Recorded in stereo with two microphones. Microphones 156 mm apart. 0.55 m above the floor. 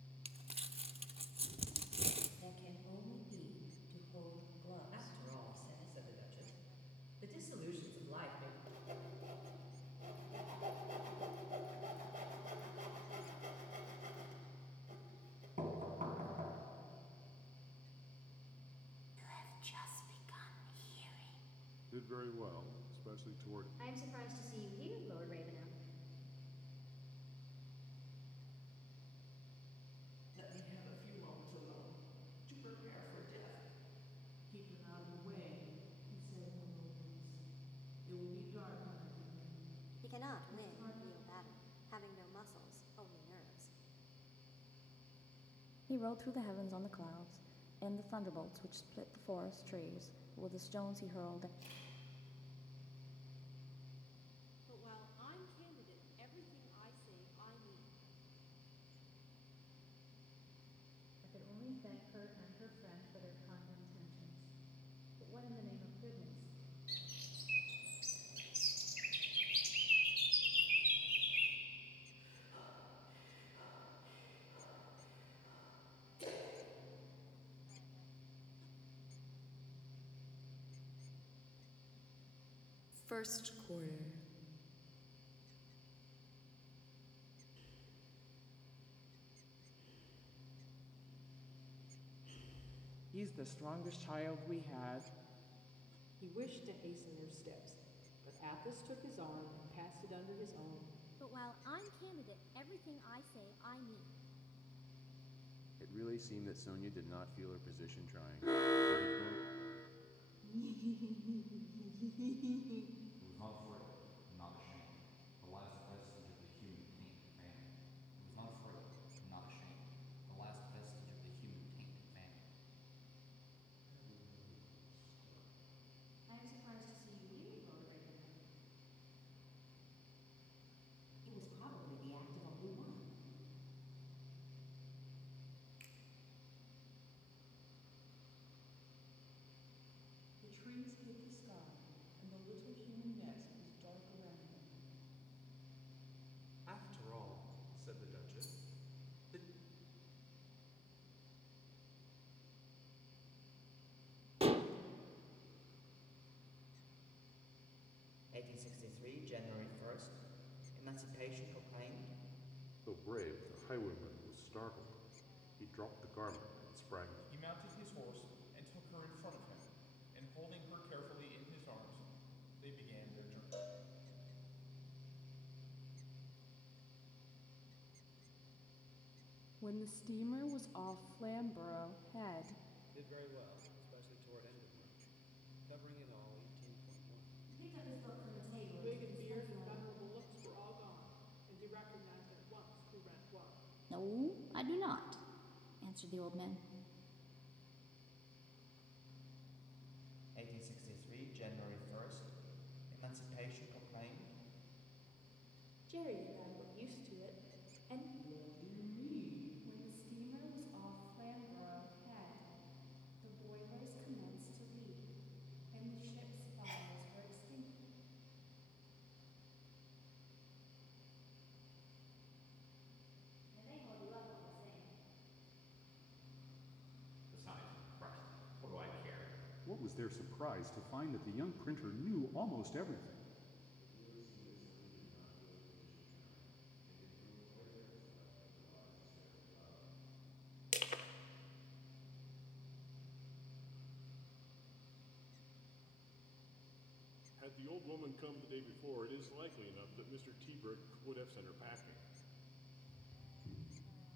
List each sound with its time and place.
0.2 s crumpling: 40° right (ahead or behind), 0.6 m
2.4 s a woman speaking: 65° left (ahead or behind), 3 m
4.9 s a man speaking: 60° right (ahead or behind), 2.5 m
8.7 s sawing: 60° right (ahead or behind), 2.5 m
15.6 s knocking: 55° right (ahead or behind), 3 m
19.2 s whispering: 10° left (ahead or behind), 0.7 m
21.9 s a man speaking: 25° right (ahead or behind), 0.8 m
23.8 s a woman speaking: 5° right (ahead or behind), 2 m
30.4 s a man speaking: 55° left (ahead or behind), 5.5 m
34.5 s a woman speaking: 10° right (ahead or behind), 5 m
40.0 s a woman speaking: 25° left (ahead or behind), 1.2 m
45.9 s a woman speaking: 20° left (ahead or behind), 0.6 m
51.6 s a camera shutter: 60° left (ahead or behind), 9 m
54.7 s a woman speaking: 50° left (ahead or behind), 1.5 m
61.2 s a woman speaking: 20° right (ahead or behind), 1.7 m
66.9 s a bird: 75° right (ahead or behind), 1.7 m
72.2 s breathing: 65° left (ahead or behind), 7.5 m
76.2 s a splash: 45° left (ahead or behind), 8 m
82.9 s a woman speaking: 5° left (ahead or behind), 1.2 m
87.6 s breathing: 60° left (ahead or behind), 1.7 m
93.1 s a woman speaking: 5° left (ahead or behind), 0.7 m
96.2 s a woman speaking: 50° right (ahead or behind), 1.8 m
101.2 s a woman speaking: 25° left (ahead or behind), 0.6 m
105.8 s a man speaking: 15° left (ahead or behind), 0.7 m
108.4 s an alarm: 20° left (ahead or behind), 0.7 m
110.4 s laughter: 20° right (ahead or behind), 1.5 m
113.2 s a man speaking: 15° left (ahead or behind), 4 m
118.2 s a man speaking: 75° left (ahead or behind), 4 m
123.9 s a man speaking: 65° right (ahead or behind), 7.5 m
126.3 s a woman speaking: 35° right (ahead or behind), 5.5 m
131.2 s a woman speaking: 45° left (ahead or behind), 4.5 m
135.8 s a finger snap: 70° right (ahead or behind), 2.5 m
140.4 s a woman speaking: 40° right (ahead or behind), 3.5 m
146.7 s a man speaking: 5° right (ahead or behind), 2 m
148.4 s a rattle: 70° left (ahead or behind), 3 m
154.4 s dishes clattering: 40° right (ahead or behind), 0.7 m
158.3 s a man speaking: 60° right (ahead or behind), 2.5 m
162.9 s a man speaking: 20° left (ahead or behind), 1.5 m
167.3 s a man speaking: 60° left (ahead or behind), 2.5 m
173.5 s a cowbell: 45° left (ahead or behind), 2.5 m
179.6 s a woman speaking: 25° left (ahead or behind), 0.7 m
182.9 s a man speaking: 60° right (ahead or behind), 1.6 m
187.5 s a woman speaking: 30° right (ahead or behind), 5 m
188.8 s a woman speaking: 55° right (ahead or behind), 1.7 m
193.9 s a woman speaking: 35° right (ahead or behind), 0.8 m
200.3 s a man speaking: 55° left (ahead or behind), 2.5 m
205.9 s a woman speaking: 55° right (ahead or behind), 1.9 m
208.2 s a woman speaking: 50° left (ahead or behind), 5 m
209.7 s a woman speaking: 75° right (ahead or behind), 4 m
216.6 s a sneeze: 55° right (ahead or behind), 1.8 m
223.5 s a woman speaking: 30° left (ahead or behind), 8.5 m
227.3 s a man speaking: 10° right (ahead or behind), 9 m
229.7 s a man speaking: 25° left (ahead or behind), 0.9 m
233.8 s a man speaking: 85° left, 8 m
240.7 s crushing: 55° left (ahead or behind), 0.9 m
247.4 s a man speaking: 35° right (ahead or behind), 1.2 m
252.9 s footsteps: 30° left (ahead or behind), 7.5 m